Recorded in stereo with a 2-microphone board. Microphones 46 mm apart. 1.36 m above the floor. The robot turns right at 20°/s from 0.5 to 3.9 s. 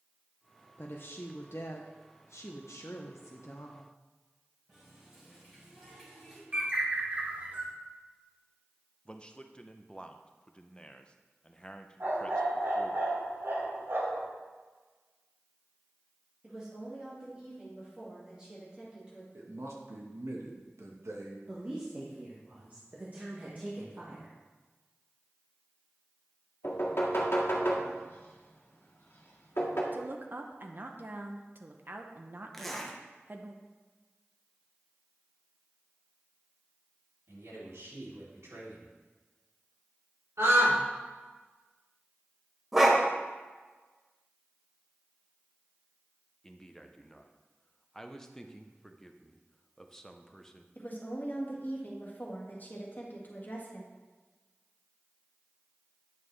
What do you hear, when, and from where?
0.8 s a woman speaking: 50° left, 0.7 m; by 3.9 s 115° left, 0.7 m
4.7 s a running tap: 10° right (ahead or behind), 4.5 m
6.5 s a bird: 35° right (ahead or behind), 1.2 m
9.1 s a man speaking: 20° left (ahead or behind), 0.6 m
12.0 s a dog barking: 60° right (ahead or behind), 3 m
16.4 s a woman speaking: 15° right (ahead or behind), 2.5 m
19.4 s a man speaking: 80° right, 1.5 m
21.5 s a woman speaking: 35° right (ahead or behind), 1.4 m
26.6 s knocking: 55° left (ahead or behind), 1.8 m
29.9 s a woman speaking: 45° right (ahead or behind), 0.7 m
32.5 s a zipper: 5° left (ahead or behind), 0.9 m
37.3 s a man speaking: 85° right, 3.5 m
40.4 s a scream: 85° right, 3.5 m
42.7 s a dog barking: 10° right (ahead or behind), 1.3 m
46.4 s a man speaking: 15° left (ahead or behind), 0.7 m
50.8 s a woman speaking: 40° left (ahead or behind), 1.9 m